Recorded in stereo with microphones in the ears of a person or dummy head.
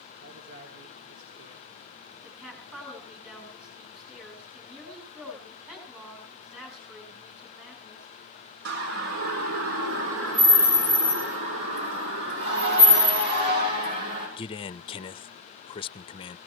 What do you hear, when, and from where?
0.2 s a man speaking: 80° right, 4 m
2.2 s a woman speaking: 10° right (ahead or behind), 9.5 m
8.7 s a siren: 65° right (ahead or behind), 5 m; by 14.3 s 50° right (ahead or behind), 7.5 m
14.4 s a man speaking: 25° left (ahead or behind), 0.7 m